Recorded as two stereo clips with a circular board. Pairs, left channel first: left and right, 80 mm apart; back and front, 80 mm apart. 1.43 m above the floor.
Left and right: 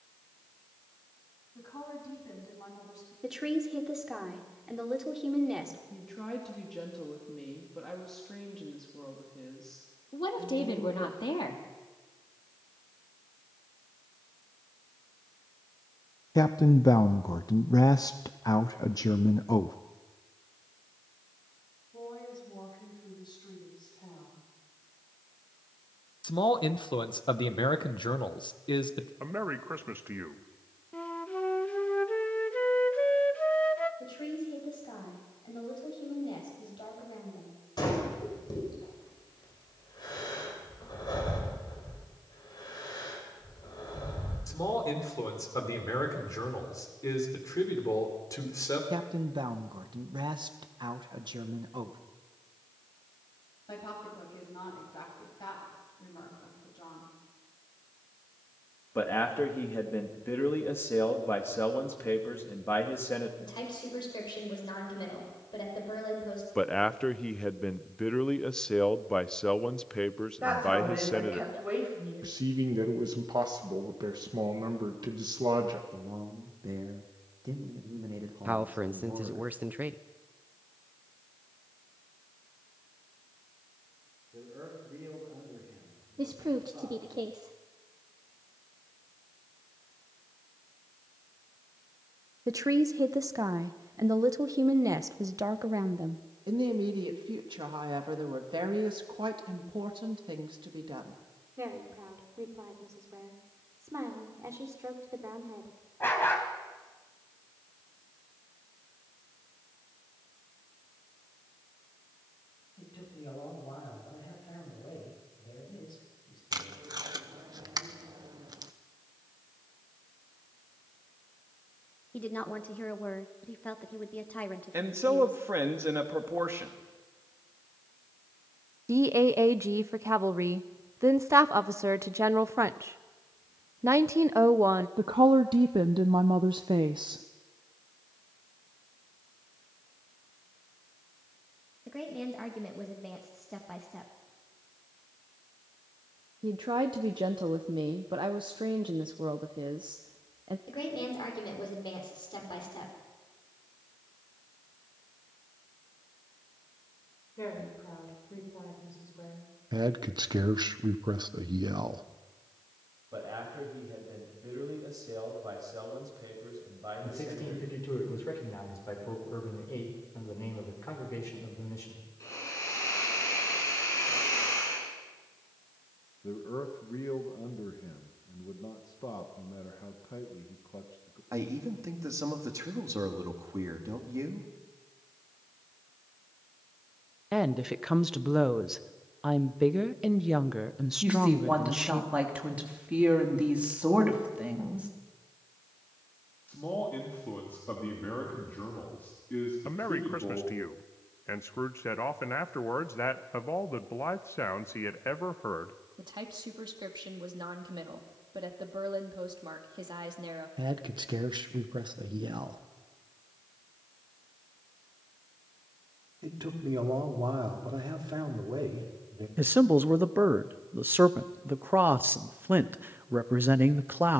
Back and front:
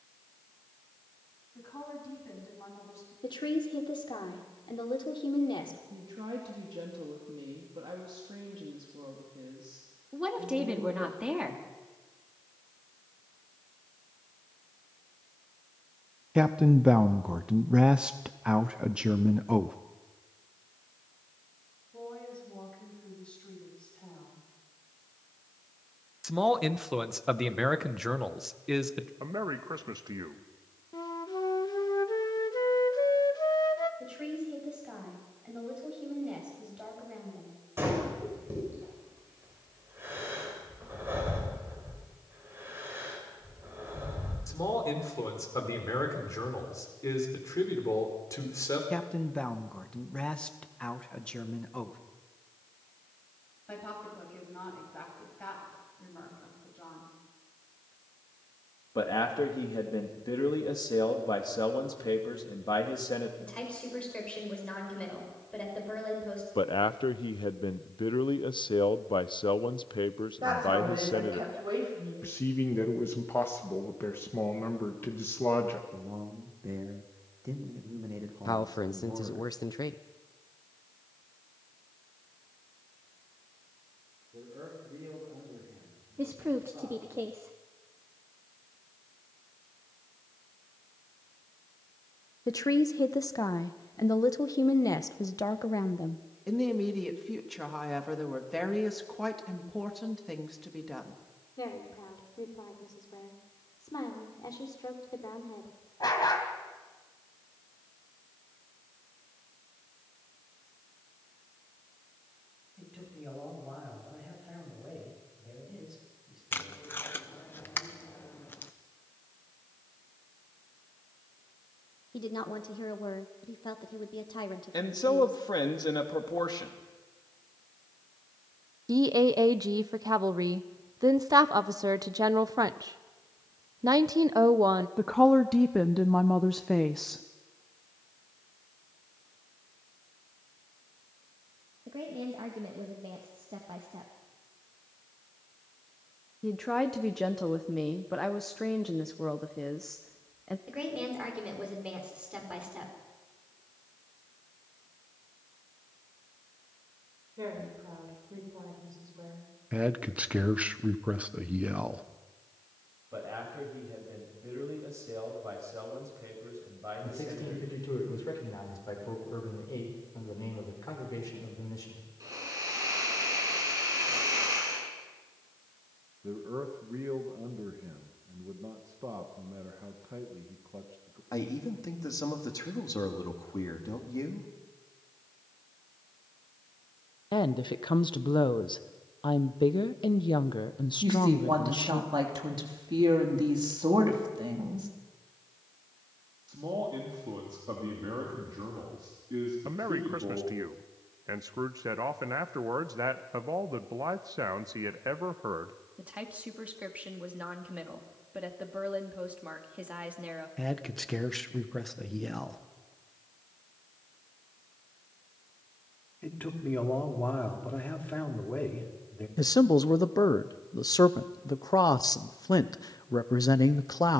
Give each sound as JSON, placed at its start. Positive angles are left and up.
{"t": 1.6, "sound": "a woman speaking", "azimuth_deg": 130, "distance_m": 8.5}
{"t": 3.2, "sound": "a woman speaking", "azimuth_deg": -175, "distance_m": 3.5}
{"t": 5.9, "sound": "a woman speaking", "azimuth_deg": 5, "distance_m": 2.5}
{"t": 10.1, "sound": "a woman speaking", "azimuth_deg": 80, "distance_m": 2.5}
{"t": 16.4, "sound": "a man speaking", "azimuth_deg": 75, "distance_m": 0.6}
{"t": 21.9, "sound": "a woman speaking", "azimuth_deg": 105, "distance_m": 8.5}
{"t": 26.2, "sound": "a man speaking", "azimuth_deg": 85, "distance_m": 1.0}
{"t": 29.2, "sound": "a man speaking", "azimuth_deg": -30, "distance_m": 1.3}
{"t": 30.9, "sound": "a flute", "azimuth_deg": 160, "distance_m": 0.8}
{"t": 34.0, "sound": "a woman speaking", "azimuth_deg": 80, "distance_m": 8.0}
{"t": 37.8, "sound": "breathing", "azimuth_deg": 60, "distance_m": 6.0}
{"t": 44.5, "sound": "a man speaking", "azimuth_deg": 135, "distance_m": 4.0}
{"t": 48.9, "sound": "a man speaking", "azimuth_deg": -100, "distance_m": 1.6}
{"t": 53.7, "sound": "a woman speaking", "azimuth_deg": 110, "distance_m": 9.0}
{"t": 59.0, "sound": "a man speaking", "azimuth_deg": 150, "distance_m": 2.5}
{"t": 63.4, "sound": "a woman speaking", "azimuth_deg": 105, "distance_m": 5.5}
{"t": 66.5, "sound": "a man speaking", "azimuth_deg": 170, "distance_m": 0.7}
{"t": 70.4, "sound": "a woman speaking", "azimuth_deg": -20, "distance_m": 7.0}
{"t": 72.2, "sound": "a man speaking", "azimuth_deg": -120, "distance_m": 1.5}
{"t": 75.9, "sound": "a man speaking", "azimuth_deg": -50, "distance_m": 1.5}
{"t": 78.5, "sound": "a man speaking", "azimuth_deg": -155, "distance_m": 0.7}
{"t": 84.3, "sound": "a man speaking", "azimuth_deg": -30, "distance_m": 5.5}
{"t": 86.2, "sound": "a woman speaking", "azimuth_deg": -60, "distance_m": 0.9}
{"t": 92.5, "sound": "a woman speaking", "azimuth_deg": -135, "distance_m": 0.9}
{"t": 96.5, "sound": "a woman speaking", "azimuth_deg": -90, "distance_m": 2.5}
{"t": 101.6, "sound": "a woman speaking", "azimuth_deg": -140, "distance_m": 3.5}
{"t": 106.0, "sound": "a dog barking", "azimuth_deg": 150, "distance_m": 3.0}
{"t": 112.8, "sound": "a man speaking", "azimuth_deg": 85, "distance_m": 9.0}
{"t": 116.5, "sound": "tape being pulled", "azimuth_deg": -120, "distance_m": 1.0}
{"t": 122.1, "sound": "a woman speaking", "azimuth_deg": 160, "distance_m": 1.7}
{"t": 124.7, "sound": "a man speaking", "azimuth_deg": -145, "distance_m": 1.9}
{"t": 128.9, "sound": "a woman speaking", "azimuth_deg": -40, "distance_m": 0.7}
{"t": 135.0, "sound": "a woman speaking", "azimuth_deg": -90, "distance_m": 0.5}
{"t": 141.9, "sound": "a woman speaking", "azimuth_deg": 0, "distance_m": 1.9}
{"t": 146.4, "sound": "a woman speaking", "azimuth_deg": -95, "distance_m": 0.8}
{"t": 150.7, "sound": "a woman speaking", "azimuth_deg": 75, "distance_m": 5.5}
{"t": 157.4, "sound": "a woman speaking", "azimuth_deg": 40, "distance_m": 5.5}
{"t": 159.7, "sound": "a man speaking", "azimuth_deg": -70, "distance_m": 0.9}
{"t": 163.1, "sound": "a man speaking", "azimuth_deg": -50, "distance_m": 7.0}
{"t": 167.0, "sound": "a man speaking", "azimuth_deg": 140, "distance_m": 6.5}
{"t": 172.2, "sound": "a hiss", "azimuth_deg": 40, "distance_m": 6.5}
{"t": 176.2, "sound": "a man speaking", "azimuth_deg": 50, "distance_m": 1.4}
{"t": 181.3, "sound": "a man speaking", "azimuth_deg": -135, "distance_m": 2.0}
{"t": 187.3, "sound": "a woman speaking", "azimuth_deg": -175, "distance_m": 0.9}
{"t": 191.0, "sound": "a woman speaking", "azimuth_deg": -15, "distance_m": 3.0}
{"t": 196.5, "sound": "a man speaking", "azimuth_deg": 25, "distance_m": 2.5}
{"t": 199.7, "sound": "a man speaking", "azimuth_deg": 35, "distance_m": 0.7}
{"t": 206.0, "sound": "a woman speaking", "azimuth_deg": -70, "distance_m": 2.5}
{"t": 210.6, "sound": "a man speaking", "azimuth_deg": -90, "distance_m": 1.3}
{"t": 216.2, "sound": "a man speaking", "azimuth_deg": -110, "distance_m": 3.0}
{"t": 219.4, "sound": "a man speaking", "azimuth_deg": -150, "distance_m": 0.7}